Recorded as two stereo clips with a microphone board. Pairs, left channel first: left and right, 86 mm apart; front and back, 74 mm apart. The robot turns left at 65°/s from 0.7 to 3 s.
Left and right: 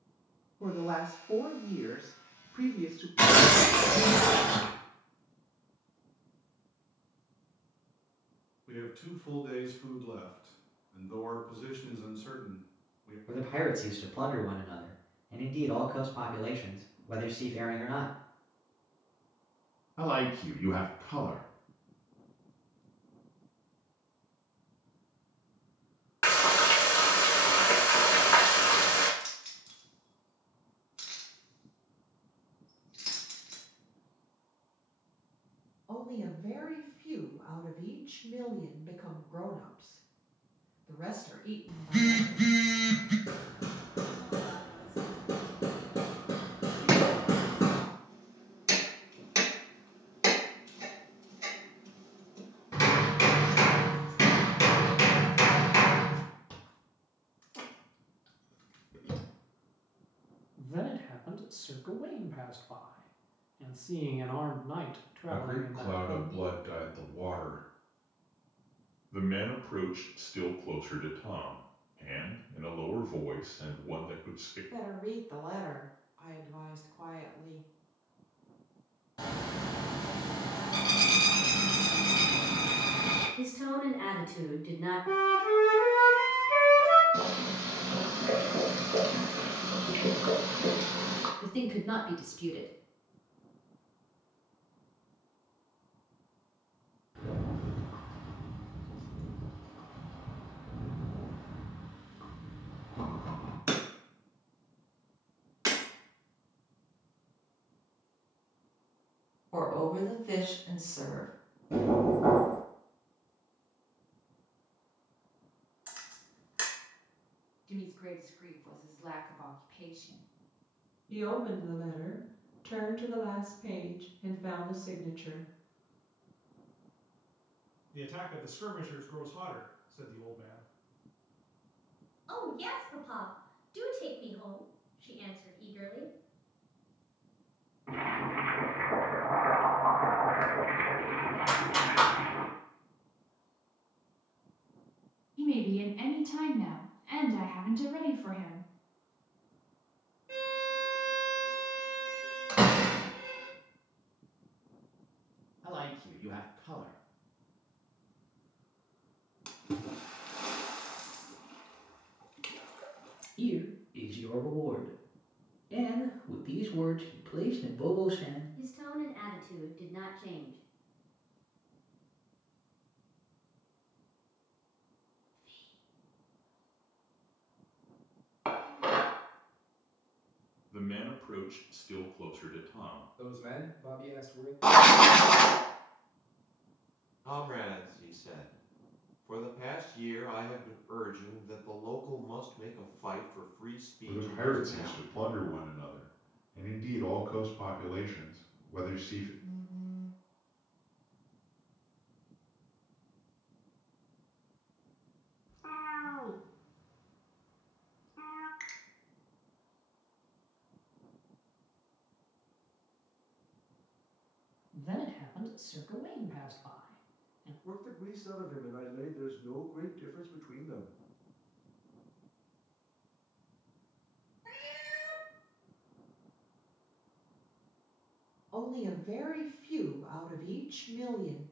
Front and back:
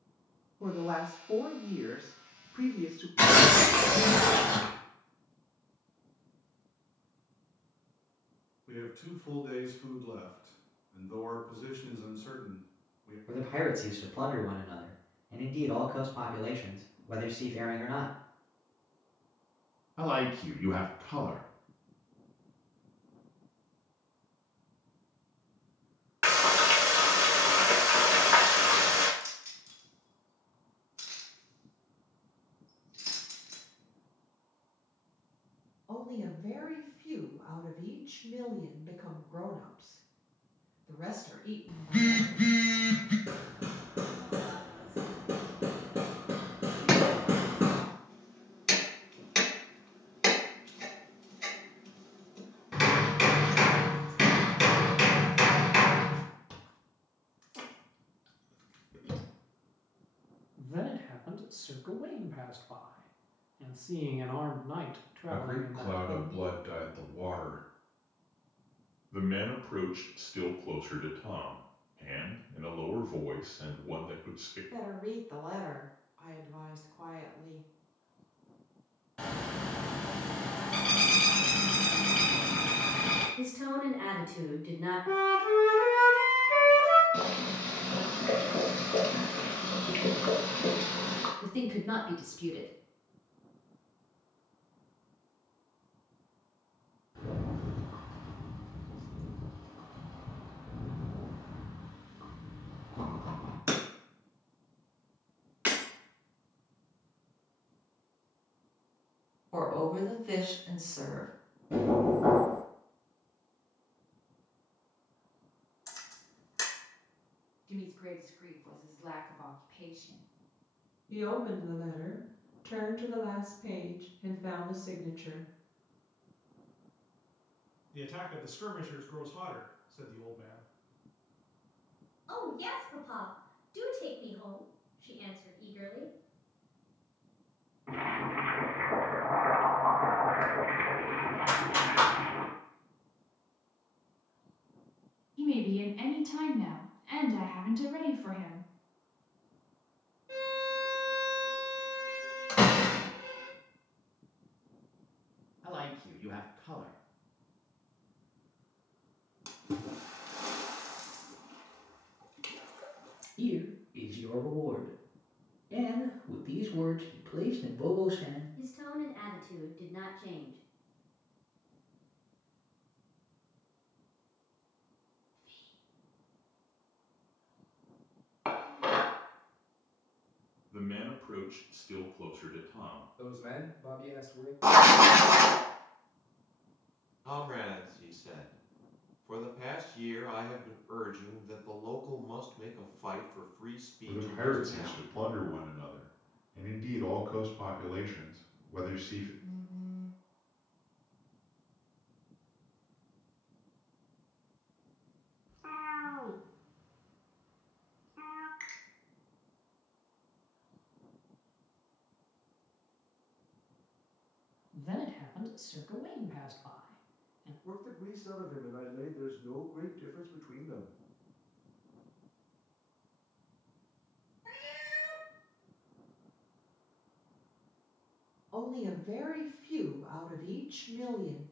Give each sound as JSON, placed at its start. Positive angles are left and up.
{"t": 0.6, "sound": "a woman speaking", "azimuth_deg": 125, "distance_m": 1.4}
{"t": 3.2, "sound": "tearing paper", "azimuth_deg": 35, "distance_m": 1.2}
{"t": 8.7, "sound": "a man speaking", "azimuth_deg": 5, "distance_m": 1.4}
{"t": 13.3, "sound": "a man speaking", "azimuth_deg": -160, "distance_m": 1.7}
{"t": 20.0, "sound": "a man speaking", "azimuth_deg": 105, "distance_m": 1.6}
{"t": 26.2, "sound": "frying", "azimuth_deg": 135, "distance_m": 0.9}
{"t": 29.2, "sound": "keys jangling", "azimuth_deg": -160, "distance_m": 1.0}
{"t": 35.9, "sound": "a woman speaking", "azimuth_deg": -35, "distance_m": 1.5}
{"t": 41.7, "sound": "a phone buzzing", "azimuth_deg": -5, "distance_m": 0.5}
{"t": 43.3, "sound": "hammering", "azimuth_deg": 130, "distance_m": 0.8}
{"t": 46.9, "sound": "chopping", "azimuth_deg": -80, "distance_m": 1.1}
{"t": 52.7, "sound": "hammering", "azimuth_deg": 95, "distance_m": 1.0}
{"t": 56.5, "sound": "chewing", "azimuth_deg": 130, "distance_m": 1.1}
{"t": 60.6, "sound": "a man speaking", "azimuth_deg": -155, "distance_m": 1.0}
{"t": 65.3, "sound": "a man speaking", "azimuth_deg": -55, "distance_m": 1.8}
{"t": 69.1, "sound": "a man speaking", "azimuth_deg": -115, "distance_m": 1.2}
{"t": 74.7, "sound": "a woman speaking", "azimuth_deg": -125, "distance_m": 1.1}
{"t": 79.2, "sound": "a bird", "azimuth_deg": 75, "distance_m": 0.9}
{"t": 83.4, "sound": "a woman speaking", "azimuth_deg": 140, "distance_m": 1.6}
{"t": 85.1, "sound": "a flute", "azimuth_deg": 45, "distance_m": 1.0}
{"t": 87.1, "sound": "boiling", "azimuth_deg": -55, "distance_m": 0.9}
{"t": 91.4, "sound": "a woman speaking", "azimuth_deg": 180, "distance_m": 1.7}
{"t": 97.2, "sound": "a rattle", "azimuth_deg": -5, "distance_m": 1.3}
{"t": 103.7, "sound": "breaking glass", "azimuth_deg": -140, "distance_m": 1.2}
{"t": 105.7, "sound": "breaking glass", "azimuth_deg": -125, "distance_m": 0.8}
{"t": 109.5, "sound": "a woman speaking", "azimuth_deg": 115, "distance_m": 1.5}
{"t": 111.7, "sound": "knocking", "azimuth_deg": -130, "distance_m": 1.3}
{"t": 115.9, "sound": "a camera shutter", "azimuth_deg": -25, "distance_m": 0.9}
{"t": 117.7, "sound": "a woman speaking", "azimuth_deg": 5, "distance_m": 1.6}
{"t": 121.1, "sound": "a woman speaking", "azimuth_deg": 0, "distance_m": 1.9}
{"t": 127.9, "sound": "a man speaking", "azimuth_deg": -75, "distance_m": 1.4}
{"t": 132.3, "sound": "a woman speaking", "azimuth_deg": -5, "distance_m": 1.9}
{"t": 137.9, "sound": "boiling", "azimuth_deg": -140, "distance_m": 1.2}
{"t": 141.5, "sound": "a clap", "azimuth_deg": 180, "distance_m": 1.0}
{"t": 145.4, "sound": "a woman speaking", "azimuth_deg": -85, "distance_m": 1.3}
{"t": 150.3, "sound": "a violin", "azimuth_deg": -150, "distance_m": 0.9}
{"t": 152.5, "sound": "a door slam", "azimuth_deg": -55, "distance_m": 0.8}
{"t": 155.6, "sound": "a man speaking", "azimuth_deg": -70, "distance_m": 1.5}
{"t": 159.5, "sound": "a splash", "azimuth_deg": 165, "distance_m": 0.6}
{"t": 163.4, "sound": "a man speaking", "azimuth_deg": -175, "distance_m": 1.6}
{"t": 168.6, "sound": "a woman speaking", "azimuth_deg": -25, "distance_m": 1.7}
{"t": 175.3, "sound": "whispering", "azimuth_deg": 5, "distance_m": 1.5}
{"t": 178.4, "sound": "dishes clattering", "azimuth_deg": -135, "distance_m": 0.7}
{"t": 180.7, "sound": "a man speaking", "azimuth_deg": -175, "distance_m": 1.2}
{"t": 183.2, "sound": "a man speaking", "azimuth_deg": -50, "distance_m": 1.7}
{"t": 184.6, "sound": "writing", "azimuth_deg": 160, "distance_m": 0.5}
{"t": 187.2, "sound": "a man speaking", "azimuth_deg": 80, "distance_m": 1.0}
{"t": 194.1, "sound": "a man speaking", "azimuth_deg": 105, "distance_m": 1.3}
{"t": 199.4, "sound": "a phone buzzing", "azimuth_deg": -45, "distance_m": 1.9}
{"t": 205.5, "sound": "a cat meowing", "azimuth_deg": 125, "distance_m": 0.5}
{"t": 208.6, "sound": "a finger snap", "azimuth_deg": 10, "distance_m": 0.8}
{"t": 214.7, "sound": "a man speaking", "azimuth_deg": -95, "distance_m": 1.0}
{"t": 217.6, "sound": "a man speaking", "azimuth_deg": 0, "distance_m": 1.2}
{"t": 224.4, "sound": "a cat meowing", "azimuth_deg": 40, "distance_m": 0.9}
{"t": 228.5, "sound": "a woman speaking", "azimuth_deg": -130, "distance_m": 1.2}